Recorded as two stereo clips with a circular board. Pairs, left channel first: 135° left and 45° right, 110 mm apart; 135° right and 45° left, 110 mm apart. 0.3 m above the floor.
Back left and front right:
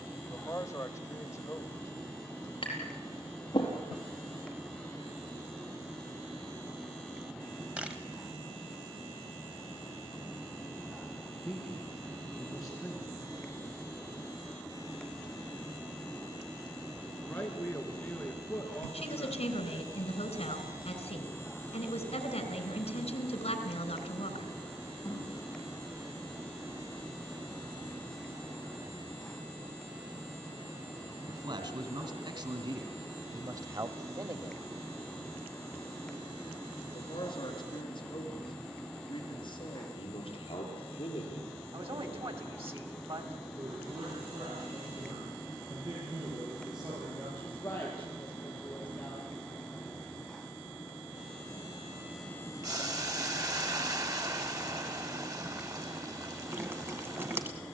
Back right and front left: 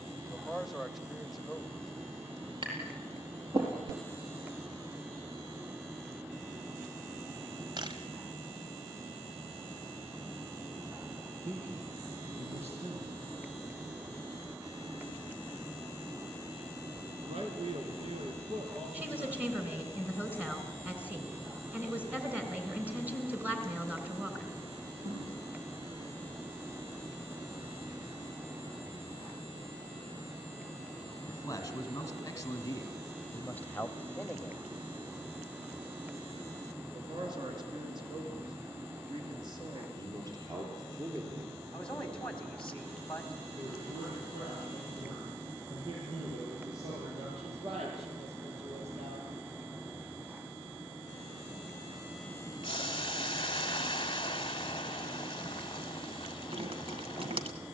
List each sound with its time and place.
0.3 s a man speaking: 130° left, 1.0 m
2.6 s tapping: 90° left, 4.5 m
7.8 s a camera shutter: 30° left, 1.5 m
11.4 s a man speaking: 45° left, 4.5 m
17.2 s a man speaking: 60° left, 4 m
18.9 s a woman speaking: 120° left, 3 m
25.1 s knocking: 60° left, 9 m
31.3 s a man speaking: 80° right, 2.5 m
33.3 s a man speaking: 70° right, 1.2 m
36.9 s a man speaking: 90° left, 4.5 m
40.0 s a man speaking: 100° left, 6 m
41.7 s a man speaking: 55° right, 2.5 m
43.6 s a man speaking: 5° left, 7.5 m
47.4 s a woman speaking: 60° left, 8 m
52.6 s boiling: 95° right, 1.0 m
56.5 s dripping: 20° left, 1.5 m